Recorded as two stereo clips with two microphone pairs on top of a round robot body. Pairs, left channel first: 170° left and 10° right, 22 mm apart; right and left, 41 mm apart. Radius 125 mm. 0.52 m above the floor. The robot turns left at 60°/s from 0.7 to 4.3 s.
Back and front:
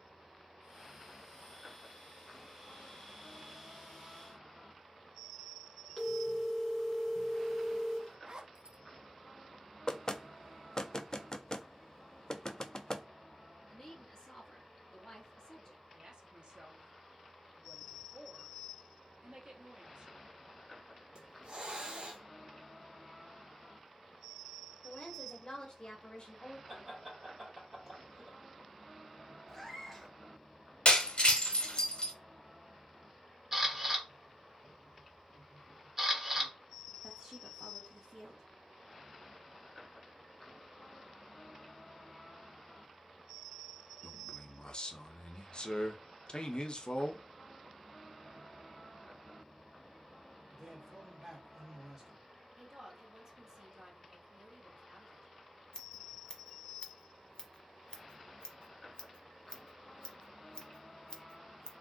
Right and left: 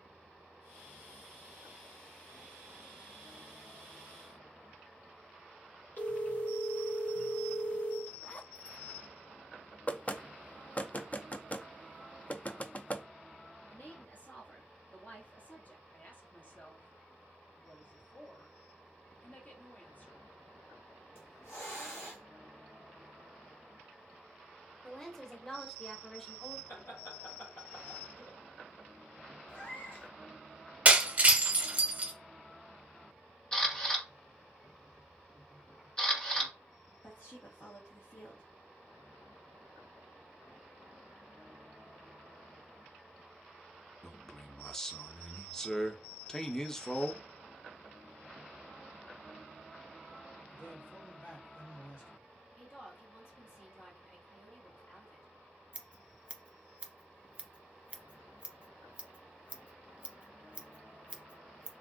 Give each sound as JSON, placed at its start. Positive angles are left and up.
{"t": 6.0, "sound": "a phone ringing", "azimuth_deg": -125, "distance_m": 1.9}
{"t": 8.2, "sound": "a zipper", "azimuth_deg": -20, "distance_m": 0.6}
{"t": 9.9, "sound": "knocking", "azimuth_deg": -145, "distance_m": 0.5}
{"t": 13.7, "sound": "a woman speaking", "azimuth_deg": -130, "distance_m": 1.7}
{"t": 15.9, "sound": "a woman speaking", "azimuth_deg": -35, "distance_m": 1.2}
{"t": 21.1, "sound": "a hiss", "azimuth_deg": -60, "distance_m": 0.7}
{"t": 24.8, "sound": "a woman speaking", "azimuth_deg": 180, "distance_m": 1.0}
{"t": 26.7, "sound": "laughter", "azimuth_deg": -85, "distance_m": 2.5}
{"t": 29.5, "sound": "a cat meowing", "azimuth_deg": -115, "distance_m": 1.9}
{"t": 30.9, "sound": "breaking glass", "azimuth_deg": 125, "distance_m": 0.8}
{"t": 33.5, "sound": "a camera shutter", "azimuth_deg": -10, "distance_m": 1.2}
{"t": 37.0, "sound": "a woman speaking", "azimuth_deg": -75, "distance_m": 1.3}
{"t": 44.0, "sound": "a man speaking", "azimuth_deg": 175, "distance_m": 0.7}
{"t": 50.5, "sound": "a man speaking", "azimuth_deg": -85, "distance_m": 2.0}
{"t": 52.6, "sound": "a woman speaking", "azimuth_deg": -65, "distance_m": 1.9}
{"t": 55.7, "sound": "scissors", "azimuth_deg": 115, "distance_m": 1.0}